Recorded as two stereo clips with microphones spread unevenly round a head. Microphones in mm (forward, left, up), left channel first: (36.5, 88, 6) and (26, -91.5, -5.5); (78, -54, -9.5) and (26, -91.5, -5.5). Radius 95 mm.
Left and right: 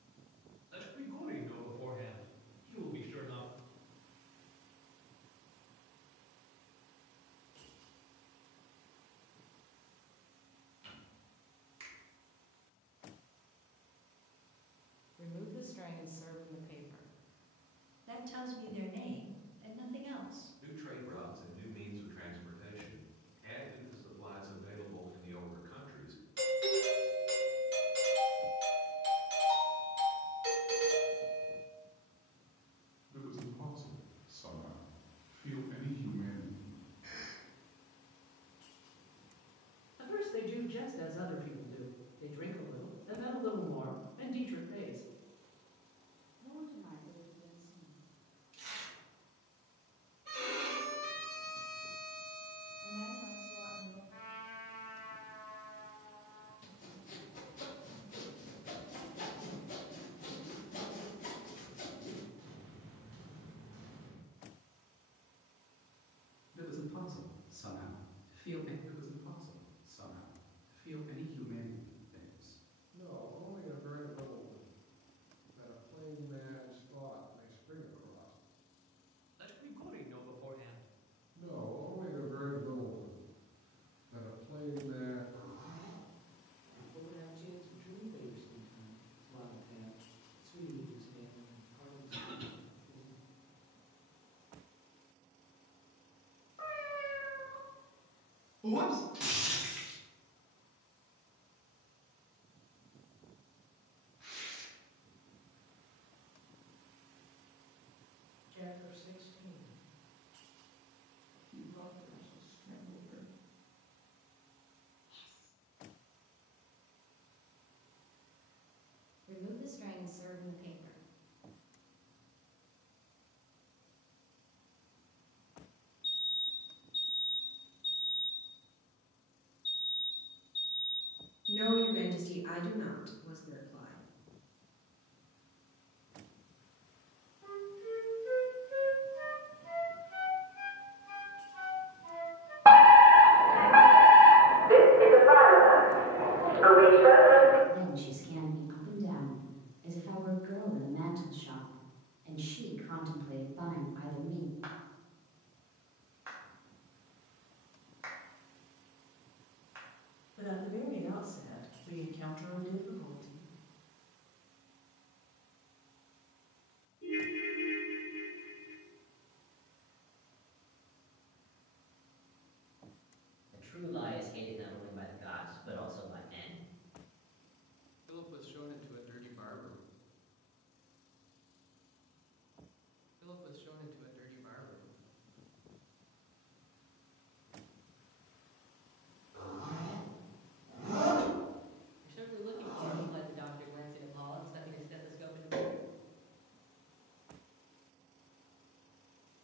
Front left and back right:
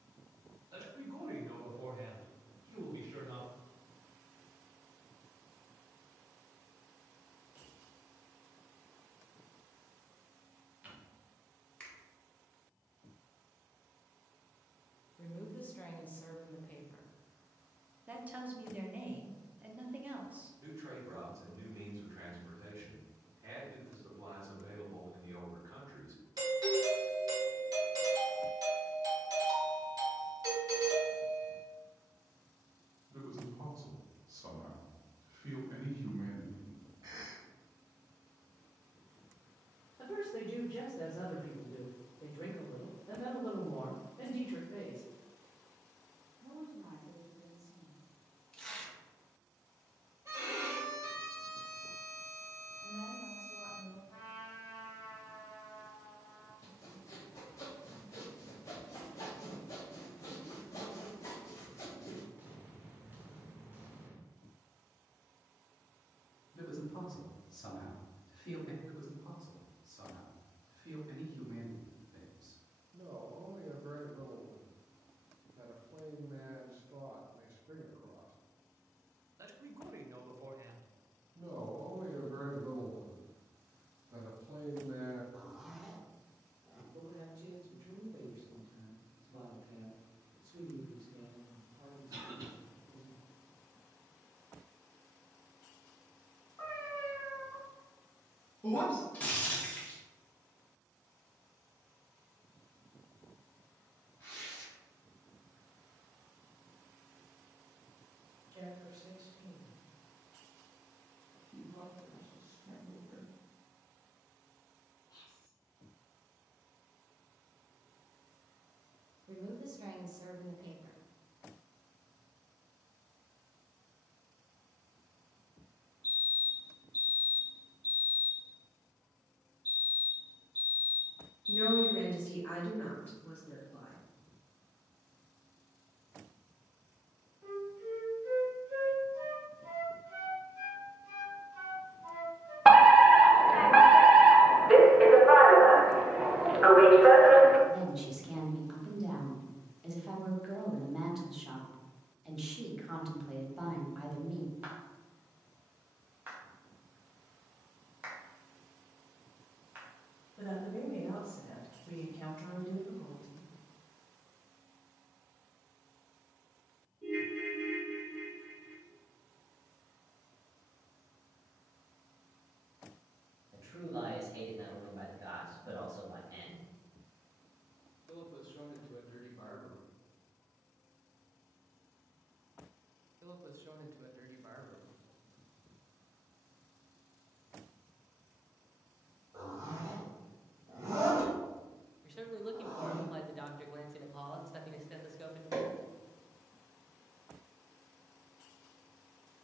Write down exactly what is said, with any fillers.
Let Grigori go beforehand. He will be sure enough. Remove the string and serve in the paper. That tells me their name and nothing else. New trade routes and new means of transportation. Add to the supplies available in the older countries. It was impossible, somehow, to feel any humanity. At first they do just as other people do. They drink a little, and then a little more, and Dietrich pays. No one denied that it had been seen. And then Lancelot and little... It was impossible, somehow, to feel any... It was impossible, somehow, to feel any humanity in things. No, only a very little that a plain man's thought may spring across. Let Grigori know beforehand. No, only a very little that a plain man... People would have a chance to dream later sometime, smiled Tab. Sweetie with his hand and Harvey's hand. Whoops! Chapter sixteen. If you love her, I shall strangle her. Yes. Remove the string and serve in the paper. No, Your Majesty, I do not, was the reply. Then she scanned me up and down, as if I were a girl in a mantle shop, and she contemplated buying either me. But at the very outset, we encounter a difficulty. The true lie is hated not only by the gods, but also by men. Philip was shown into a dirty bar room. Philip was shown into a dirty bar room. You're certainly looking for him, replied the doctor, glancing at Paula and stuffing his stethoscope into the...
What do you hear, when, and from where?
0.7 s a man speaking: 130° right, 1.9 m
7.5 s a drawer: 120° right, 0.9 m
11.8 s a finger snap: 35° right, 1.2 m
15.2 s a woman speaking: 40° left, 0.5 m
18.1 s a woman speaking: 80° right, 0.9 m
20.6 s a man speaking: 125° right, 1.4 m
26.4 s a doorbell: 130° right, 1.7 m
33.1 s a man speaking: 160° right, 1.0 m
37.0 s a cough: 155° right, 1.8 m
40.0 s a woman speaking: 110° left, 0.6 m
46.4 s a woman speaking: 140° right, 1.4 m
48.5 s tearing paper: 45° right, 0.8 m
50.2 s a violin: 120° right, 1.9 m
52.8 s a woman speaking: 125° right, 1.7 m
54.1 s a trumpet: 50° left, 1.2 m
56.6 s sawing: 70° left, 0.6 m
62.4 s an explosion: 85° right, 1.1 m
66.5 s a man speaking: 65° left, 1.0 m
68.8 s a man speaking: 140° right, 1.4 m
72.9 s a man speaking: 105° right, 0.7 m
79.4 s a man speaking: 100° right, 0.7 m
81.3 s a man speaking: 130° right, 2.0 m
85.3 s a zipper: 60° right, 0.7 m
86.9 s a man speaking: 175° left, 1.2 m
92.1 s a cough: 125° right, 1.9 m
96.6 s a cat meowing: 65° left, 1.0 m
98.6 s breaking glass: 5° right, 0.9 m
104.2 s tearing paper: 5° left, 1.4 m
108.5 s a man speaking: 130° right, 1.7 m
111.3 s a woman speaking: 95° right, 1.4 m
115.1 s whispering: 85° left, 0.9 m
119.3 s a woman speaking: 150° right, 0.7 m
126.0 s a fire alarm: 170° left, 1.7 m
131.5 s a woman speaking: 90° left, 0.5 m
137.4 s a flute: straight behind, 1.2 m
142.7 s a fire alarm: 65° right, 0.5 m
147.7 s a woman speaking: 60° right, 1.3 m
154.6 s a clap: 170° right, 0.8 m
160.4 s a woman speaking: 115° left, 0.8 m
167.0 s a ringtone: 135° left, 0.9 m
173.5 s a man speaking: 115° right, 1.7 m
178.1 s a man speaking: 100° left, 0.6 m
183.2 s a man speaking: 100° right, 0.7 m
189.3 s a zipper: 115° right, 1.6 m
192.0 s a man speaking: 55° right, 0.8 m
195.5 s a pop: 125° right, 1.7 m